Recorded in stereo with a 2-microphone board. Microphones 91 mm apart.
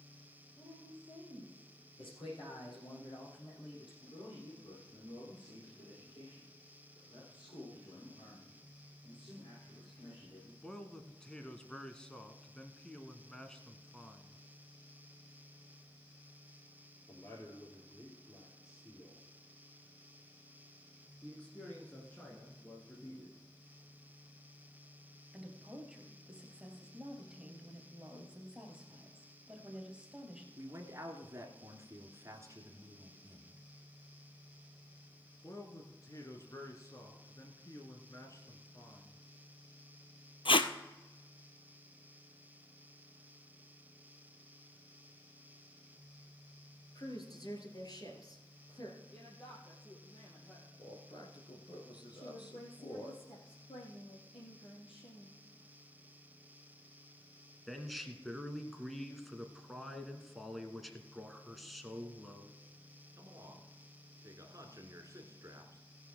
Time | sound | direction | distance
0.6 | a woman speaking | 35° left (ahead or behind) | 4 m
2.0 | a man speaking | 60° left (ahead or behind) | 5 m
4.0 | a man speaking | 60° left (ahead or behind) | 8 m
10.6 | a man speaking | 10° left (ahead or behind) | 1.1 m
17.1 | a man speaking | 30° left (ahead or behind) | 4 m
21.2 | a man speaking | 15° left (ahead or behind) | 6 m
25.3 | a woman speaking | 10° right (ahead or behind) | 2.5 m
30.6 | a man speaking | 35° right (ahead or behind) | 1.7 m
35.4 | a man speaking | 40° left (ahead or behind) | 1.4 m
40.5 | tape being pulled | 75° left (ahead or behind) | 0.8 m
47.0 | a woman speaking | 45° left (ahead or behind) | 3 m
49.0 | a woman speaking | 25° left (ahead or behind) | 2.5 m
50.8 | a man speaking | 55° left (ahead or behind) | 2 m
52.1 | a woman speaking | 70° left (ahead or behind) | 4.5 m
57.7 | a man speaking | centre (ahead or behind) | 1.4 m
63.2 | a man speaking | 35° right (ahead or behind) | 2 m